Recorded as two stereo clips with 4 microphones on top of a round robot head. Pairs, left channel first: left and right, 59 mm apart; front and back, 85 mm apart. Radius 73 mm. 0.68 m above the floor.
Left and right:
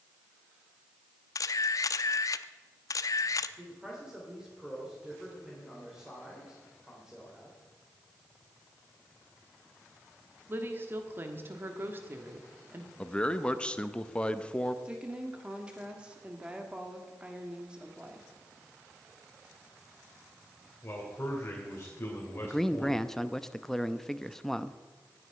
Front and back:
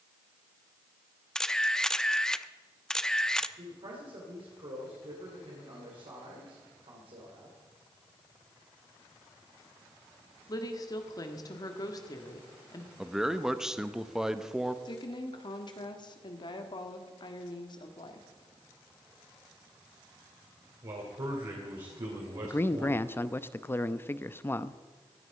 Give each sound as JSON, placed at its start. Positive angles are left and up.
{"t": 1.4, "sound": "a camera shutter", "azimuth_deg": 80, "distance_m": 0.6}
{"t": 3.6, "sound": "a man speaking", "azimuth_deg": -170, "distance_m": 3.5}
{"t": 10.5, "sound": "a woman speaking", "azimuth_deg": -40, "distance_m": 1.5}
{"t": 13.0, "sound": "a man speaking", "azimuth_deg": 105, "distance_m": 0.8}
{"t": 14.8, "sound": "a woman speaking", "azimuth_deg": -20, "distance_m": 1.6}
{"t": 20.8, "sound": "a man speaking", "azimuth_deg": 140, "distance_m": 2.5}
{"t": 22.4, "sound": "a man speaking", "azimuth_deg": 15, "distance_m": 0.5}